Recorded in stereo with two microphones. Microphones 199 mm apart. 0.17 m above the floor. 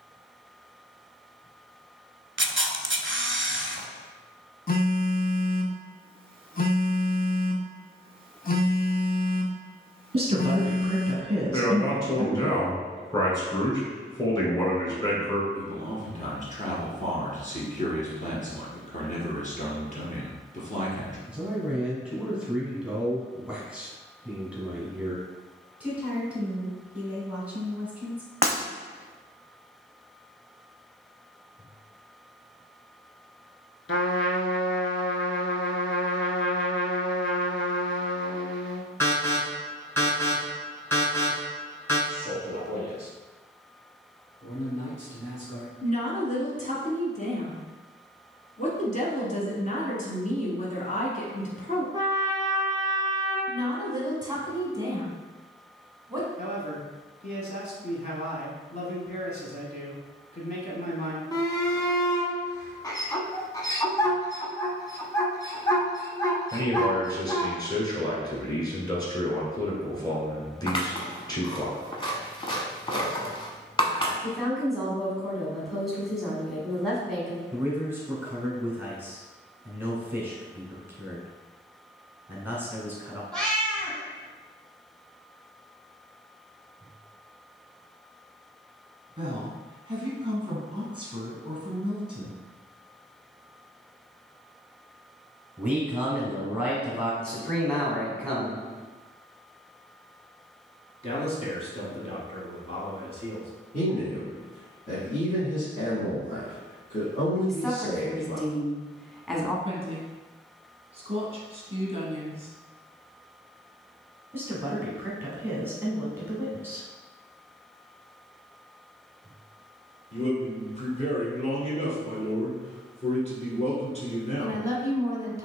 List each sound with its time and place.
2.4 s a camera shutter: 75° right (ahead or behind), 0.6 m
4.7 s a phone buzzing: 45° left (ahead or behind), 0.5 m
10.1 s a woman speaking: 30° right (ahead or behind), 1.2 m
11.5 s a man speaking: 20° left (ahead or behind), 2.0 m
15.5 s a man speaking: 40° left (ahead or behind), 1.9 m
21.3 s a man speaking: 5° right (ahead or behind), 1.3 m
25.8 s a woman speaking: 10° right (ahead or behind), 1.9 m
28.4 s breaking glass: 30° right (ahead or behind), 1.3 m
33.9 s a trumpet: 75° left (ahead or behind), 0.6 m
39.0 s an alarm: 10° left (ahead or behind), 2 m
42.1 s a man speaking: 50° left (ahead or behind), 1.4 m
44.4 s a man speaking: 30° left (ahead or behind), 1.7 m
45.8 s a woman speaking: 40° left (ahead or behind), 1.6 m
51.9 s a trumpet: 20° right (ahead or behind), 0.9 m
53.5 s a woman speaking: 20° right (ahead or behind), 1.1 m
56.4 s a man speaking: 40° left (ahead or behind), 1.5 m
61.3 s a shout: 20° left (ahead or behind), 1.0 m
66.5 s a man speaking: 20° left (ahead or behind), 1.7 m
70.7 s scissors: 25° left (ahead or behind), 0.8 m
74.2 s a woman speaking: centre (ahead or behind), 1.1 m
77.5 s a man speaking: 10° right (ahead or behind), 1.5 m
83.3 s a cat meowing: 5° left (ahead or behind), 1.6 m
89.2 s a woman speaking: 25° right (ahead or behind), 1.5 m
95.6 s a man speaking: 5° right (ahead or behind), 1.6 m
97.2 s a man speaking: 5° left (ahead or behind), 1.5 m
101.0 s a man speaking: 30° left (ahead or behind), 1.4 m
103.7 s a man speaking: 45° left (ahead or behind), 2.0 m
107.3 s a woman speaking: centre (ahead or behind), 1.1 m
109.7 s a woman speaking: 30° right (ahead or behind), 1.2 m
114.3 s a woman speaking: 10° right (ahead or behind), 1.2 m
120.1 s a man speaking: 35° left (ahead or behind), 2 m
124.4 s a woman speaking: 15° right (ahead or behind), 1.0 m